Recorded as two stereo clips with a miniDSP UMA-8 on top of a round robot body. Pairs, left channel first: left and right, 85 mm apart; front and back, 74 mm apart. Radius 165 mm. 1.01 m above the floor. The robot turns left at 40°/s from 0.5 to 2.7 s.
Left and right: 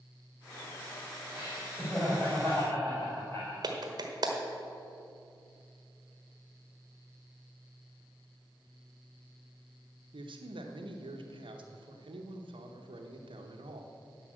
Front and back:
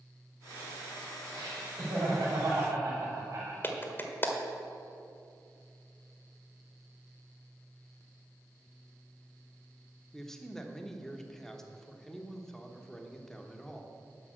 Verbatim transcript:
We have seen that many years passed before anyone thought of running it down at all.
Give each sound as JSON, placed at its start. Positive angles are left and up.
{"t": 1.3, "sound": "laughter", "azimuth_deg": -155, "distance_m": 4.0}
{"t": 3.6, "sound": "a clap", "azimuth_deg": -55, "distance_m": 1.3}
{"t": 10.1, "sound": "a man speaking", "azimuth_deg": -85, "distance_m": 1.0}